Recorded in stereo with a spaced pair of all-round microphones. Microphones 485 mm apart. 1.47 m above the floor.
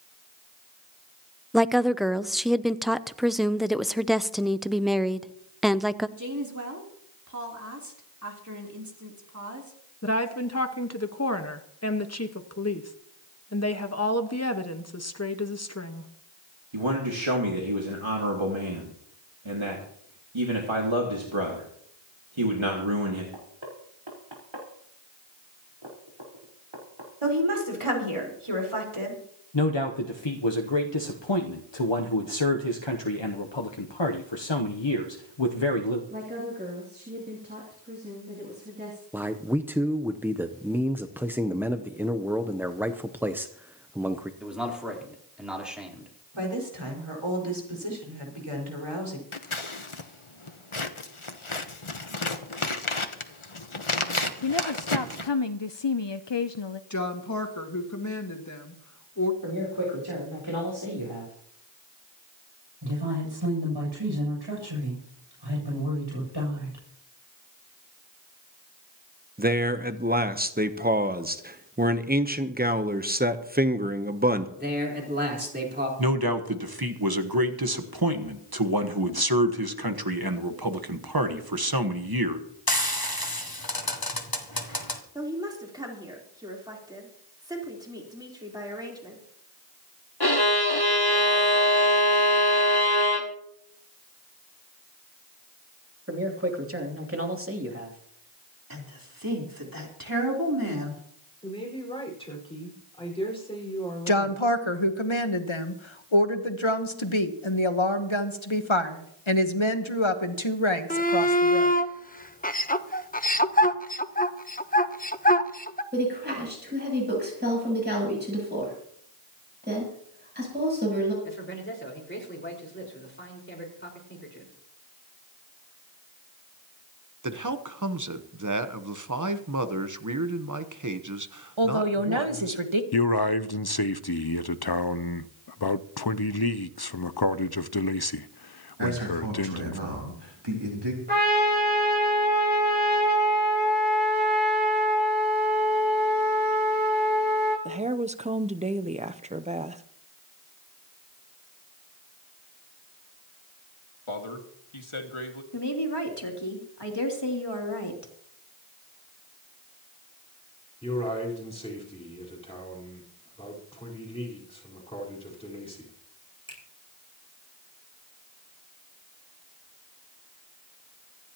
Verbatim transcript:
Like other girls, she had been taught to presume that it was her destiny to be married, and like a- Jane as well? Paul asked, after an instant's pause. But I've been talking to the coroner and the chief of police, and they have all of the evidence as straight as a string. He wanted to show me that he was an honorable man, and that, even if I loved his brother, he would not ruin him. Though he must have come here, he reflected. No doubt the defeat was a great disappointment to one who had served his country and the Republican Party for so many years with very little. Like other girls, she had been taught to presume that it was her destiny. Why, we too would be the means of placing the men of the inner world in their rightful place among creatures. It was not afraid and not ashamed. By this time, her old disposition had begun to rouse it. He never stopped coming to see me occasionally. John Parker, who commanded them, or... From your quick return, I can almost say you have. And if I had slain them by treason or treachery, I had been worried to have died. There, at last, they paused, where an ancient Gowler sat fingering a bun. There, at last, they paused. No doubt the defeat was a great disappointment to one who had served his country and the Republican Party for so many years. Though he must have come here, he reflected, simply to meet Dmitri by arrangement. From your quick return, I can almost say you have. And to think that that terrible man... You may be right, Turkey. I dare say you are... John Parker, who commanded them, ordered the drums to beat and the alarm guns to be fired, and his men drew up in two ranks across the road. With a crash, two heavy books fell from the gallery to the floor. Then, as Paul Silver looked... As for Benedetto, he gracefully wiped his lips with a fine cambric pocket handkerchief. Then how comes it that of the five mothers reared in my cages... Although your nose is ridiculous... You arrived in safety at a town about twenty leagues from the cottage of De Lacy, whence her intended from. The indic... The hair was combed daily after a bath. Father, he said gravely. You may be right, Turkey. I dare say you are right. You arrived in safety at a town about twenty leagues from the cottage of De Lacy.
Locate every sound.
1.5 s a woman speaking: centre (ahead or behind), 0.5 m
6.2 s a woman speaking: 35° right (ahead or behind), 3.5 m
10.0 s a woman speaking: 30° left (ahead or behind), 1.3 m
16.7 s a man speaking: 70° right (ahead or behind), 2 m
23.3 s knocking: 65° right (ahead or behind), 4.5 m
27.2 s a woman speaking: 85° right, 4.5 m
29.5 s a man speaking: 60° left (ahead or behind), 1.0 m
36.1 s a woman speaking: 20° right (ahead or behind), 3 m
39.1 s a man speaking: 5° right (ahead or behind), 0.7 m
44.4 s a man speaking: centre (ahead or behind), 3.5 m
46.3 s a woman speaking: 90° right, 5.5 m
49.3 s scissors: 80° left, 1.1 m
54.4 s a woman speaking: 60° left (ahead or behind), 0.6 m
56.9 s a woman speaking: 35° left (ahead or behind), 1.9 m
59.4 s a man speaking: 50° right (ahead or behind), 3.5 m
62.8 s a woman speaking: 55° right (ahead or behind), 8 m
69.4 s a man speaking: 20° right (ahead or behind), 0.8 m
74.6 s a man speaking: 20° right (ahead or behind), 4 m
76.0 s a man speaking: 50° right (ahead or behind), 1.3 m
82.7 s frying: 45° left (ahead or behind), 1.8 m
85.2 s a woman speaking: 10° right (ahead or behind), 3.5 m
90.2 s a violin: 50° left (ahead or behind), 1.5 m
96.1 s a man speaking: 25° right (ahead or behind), 3 m
98.7 s a woman speaking: 45° right (ahead or behind), 3.5 m
101.4 s a woman speaking: 10° left (ahead or behind), 5 m
104.1 s a woman speaking: 70° left (ahead or behind), 1.3 m
110.9 s a shout: 15° left (ahead or behind), 0.9 m
115.9 s a woman speaking: 20° right (ahead or behind), 9 m
121.2 s a man speaking: 25° left (ahead or behind), 5 m
127.2 s a man speaking: 40° right (ahead or behind), 1.0 m
131.6 s a man speaking: 70° right (ahead or behind), 1.5 m
132.9 s a man speaking: 50° left (ahead or behind), 0.6 m
138.8 s a man speaking: 55° right (ahead or behind), 3.5 m
141.1 s a trumpet: 20° right (ahead or behind), 7.5 m
147.7 s a woman speaking: 15° right (ahead or behind), 0.7 m
154.1 s a man speaking: 80° left, 2 m
155.5 s a woman speaking: 55° left (ahead or behind), 3 m
160.8 s a man speaking: 10° left (ahead or behind), 4.5 m
166.5 s a finger snap: 10° left (ahead or behind), 5.5 m